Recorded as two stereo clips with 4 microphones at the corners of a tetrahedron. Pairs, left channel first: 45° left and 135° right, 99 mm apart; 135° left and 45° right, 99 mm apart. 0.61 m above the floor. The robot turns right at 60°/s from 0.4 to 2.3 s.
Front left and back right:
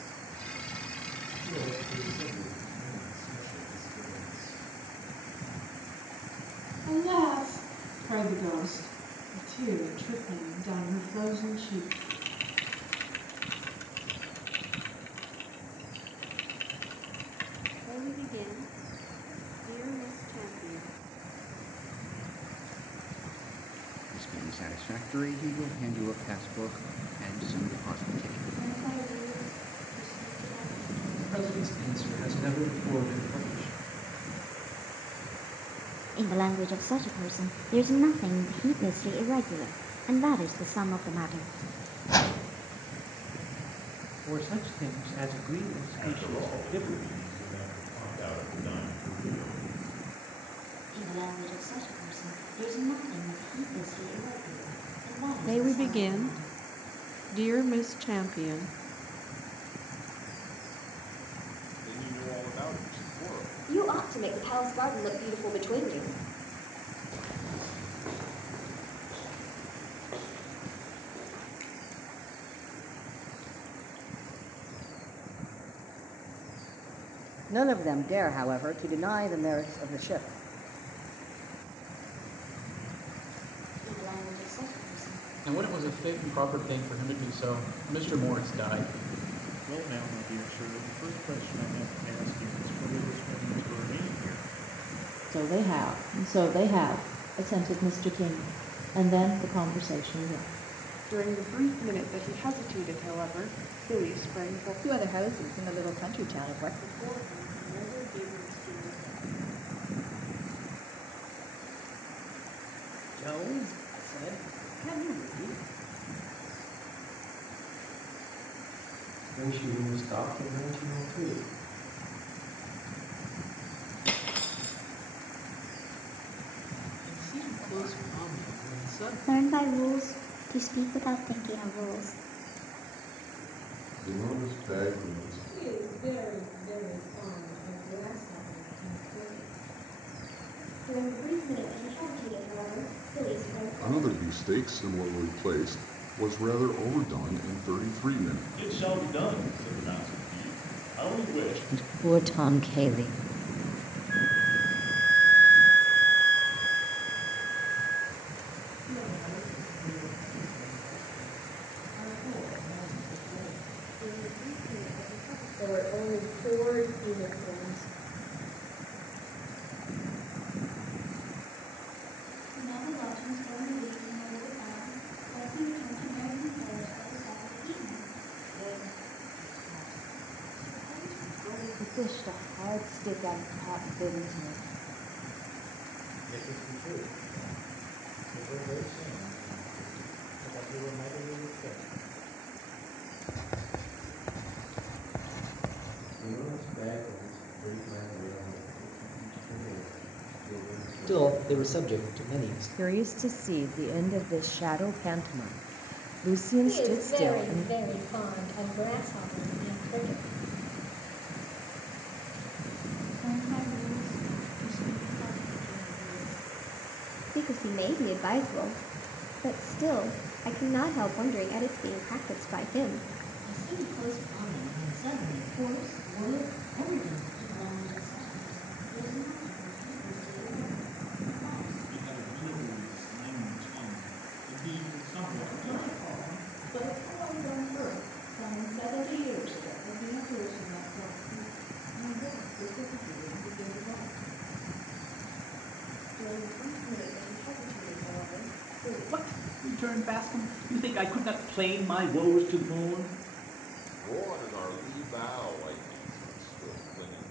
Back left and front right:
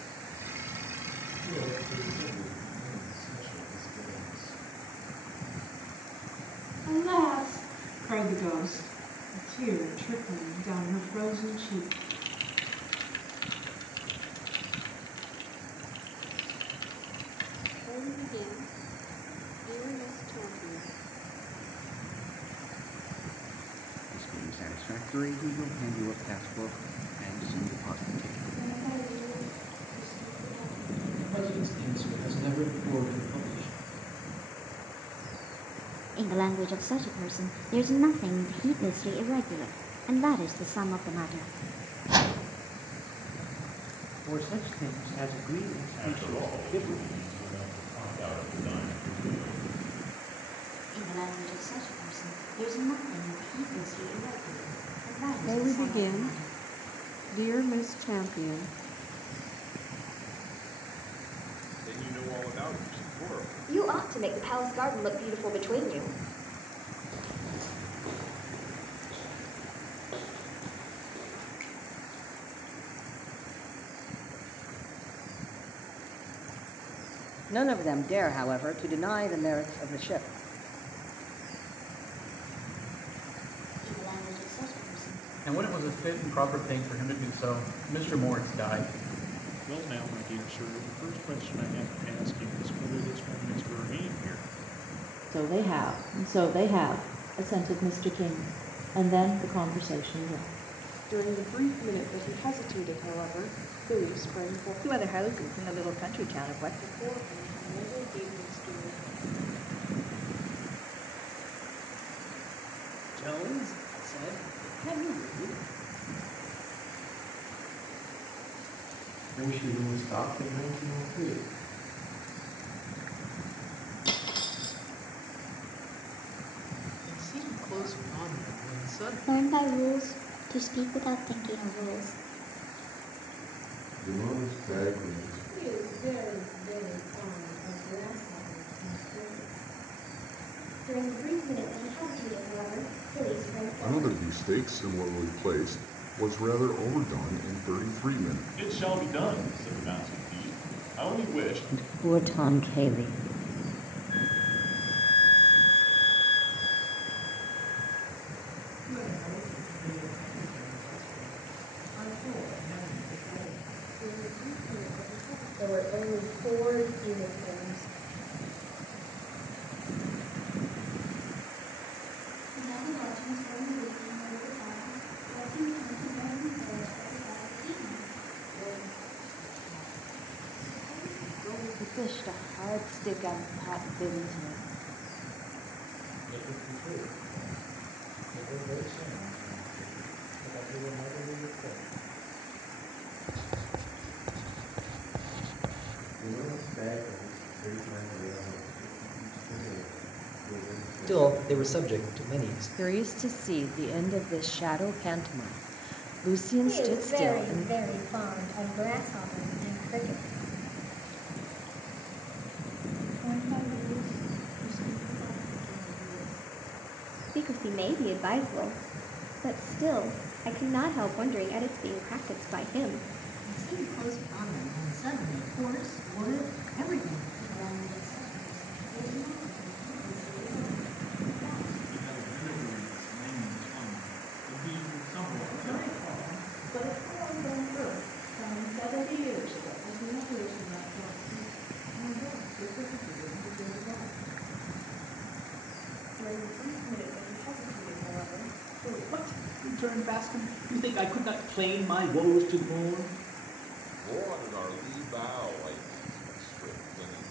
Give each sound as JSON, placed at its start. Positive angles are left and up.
{"t": 1.4, "sound": "a man speaking", "azimuth_deg": -130, "distance_m": 6.5}
{"t": 6.9, "sound": "a woman speaking", "azimuth_deg": -120, "distance_m": 4.5}
{"t": 11.9, "sound": "typing on a keyboard", "azimuth_deg": 105, "distance_m": 1.6}
{"t": 17.9, "sound": "a woman speaking", "azimuth_deg": 165, "distance_m": 1.3}
{"t": 24.1, "sound": "a man speaking", "azimuth_deg": 115, "distance_m": 0.8}
{"t": 28.6, "sound": "a woman speaking", "azimuth_deg": -55, "distance_m": 7.0}
{"t": 31.1, "sound": "a man speaking", "azimuth_deg": -50, "distance_m": 3.5}
{"t": 36.2, "sound": "a woman speaking", "azimuth_deg": -90, "distance_m": 0.6}
{"t": 42.1, "sound": "a whoosh", "azimuth_deg": -5, "distance_m": 0.9}
{"t": 44.3, "sound": "a man speaking", "azimuth_deg": 175, "distance_m": 1.3}
{"t": 46.0, "sound": "a man speaking", "azimuth_deg": 40, "distance_m": 3.0}
{"t": 50.9, "sound": "a woman speaking", "azimuth_deg": -135, "distance_m": 4.5}
{"t": 55.5, "sound": "a woman speaking", "azimuth_deg": 135, "distance_m": 0.6}
{"t": 61.9, "sound": "a man speaking", "azimuth_deg": 25, "distance_m": 1.6}
{"t": 63.7, "sound": "a woman speaking", "azimuth_deg": 35, "distance_m": 1.7}
{"t": 67.1, "sound": "footsteps", "azimuth_deg": -60, "distance_m": 1.5}
{"t": 71.6, "sound": "a finger snap", "azimuth_deg": 30, "distance_m": 3.5}
{"t": 77.5, "sound": "a man speaking", "azimuth_deg": -160, "distance_m": 0.7}
{"t": 83.8, "sound": "a woman speaking", "azimuth_deg": 170, "distance_m": 3.0}
{"t": 85.5, "sound": "a man speaking", "azimuth_deg": -160, "distance_m": 2.0}
{"t": 89.7, "sound": "a man speaking", "azimuth_deg": -140, "distance_m": 1.1}
{"t": 95.3, "sound": "a woman speaking", "azimuth_deg": -100, "distance_m": 0.9}
{"t": 101.1, "sound": "a woman speaking", "azimuth_deg": 155, "distance_m": 1.4}
{"t": 104.8, "sound": "a woman speaking", "azimuth_deg": -110, "distance_m": 0.9}
{"t": 106.8, "sound": "a woman speaking", "azimuth_deg": -135, "distance_m": 1.5}
{"t": 113.2, "sound": "a man speaking", "azimuth_deg": 55, "distance_m": 1.2}
{"t": 119.4, "sound": "a man speaking", "azimuth_deg": -150, "distance_m": 4.5}
{"t": 124.0, "sound": "cutlery clinking", "azimuth_deg": 115, "distance_m": 0.5}
{"t": 127.1, "sound": "a woman speaking", "azimuth_deg": 50, "distance_m": 1.5}
{"t": 129.3, "sound": "a woman speaking", "azimuth_deg": 105, "distance_m": 1.2}
{"t": 134.0, "sound": "a man speaking", "azimuth_deg": -95, "distance_m": 4.5}
{"t": 135.5, "sound": "a woman speaking", "azimuth_deg": 20, "distance_m": 8.5}
{"t": 140.9, "sound": "a woman speaking", "azimuth_deg": 45, "distance_m": 8.5}
{"t": 143.8, "sound": "a man speaking", "azimuth_deg": -95, "distance_m": 1.2}
{"t": 148.6, "sound": "a man speaking", "azimuth_deg": 50, "distance_m": 3.0}
{"t": 151.7, "sound": "a woman speaking", "azimuth_deg": 130, "distance_m": 0.7}
{"t": 154.1, "sound": "a flute", "azimuth_deg": 120, "distance_m": 0.6}
{"t": 158.9, "sound": "a woman speaking", "azimuth_deg": -120, "distance_m": 7.0}
{"t": 164.0, "sound": "a woman speaking", "azimuth_deg": -80, "distance_m": 9.0}
{"t": 165.6, "sound": "a woman speaking", "azimuth_deg": -5, "distance_m": 2.5}
{"t": 172.6, "sound": "a woman speaking", "azimuth_deg": 0, "distance_m": 6.0}
{"t": 178.5, "sound": "a woman speaking", "azimuth_deg": -155, "distance_m": 5.5}
{"t": 181.8, "sound": "a woman speaking", "azimuth_deg": -145, "distance_m": 1.1}
{"t": 186.3, "sound": "a man speaking", "azimuth_deg": -20, "distance_m": 2.5}
{"t": 193.3, "sound": "writing", "azimuth_deg": -15, "distance_m": 0.5}
{"t": 196.2, "sound": "a man speaking", "azimuth_deg": 25, "distance_m": 9.5}
{"t": 201.1, "sound": "a man speaking", "azimuth_deg": 50, "distance_m": 1.6}
{"t": 202.8, "sound": "a woman speaking", "azimuth_deg": -150, "distance_m": 0.6}
{"t": 206.7, "sound": "a woman speaking", "azimuth_deg": 25, "distance_m": 2.5}
{"t": 213.2, "sound": "a woman speaking", "azimuth_deg": -45, "distance_m": 1.5}
{"t": 217.3, "sound": "a woman speaking", "azimuth_deg": 5, "distance_m": 1.1}
{"t": 223.4, "sound": "a woman speaking", "azimuth_deg": -135, "distance_m": 4.5}
{"t": 227.4, "sound": "a woman speaking", "azimuth_deg": 65, "distance_m": 10.0}
{"t": 231.9, "sound": "a man speaking", "azimuth_deg": -150, "distance_m": 7.0}
{"t": 235.4, "sound": "a woman speaking", "azimuth_deg": 55, "distance_m": 8.5}
{"t": 239.8, "sound": "a woman speaking", "azimuth_deg": 35, "distance_m": 10.0}
{"t": 246.2, "sound": "a woman speaking", "azimuth_deg": 20, "distance_m": 3.0}
{"t": 249.1, "sound": "a man speaking", "azimuth_deg": -65, "distance_m": 1.4}
{"t": 254.0, "sound": "a man speaking", "azimuth_deg": -5, "distance_m": 2.0}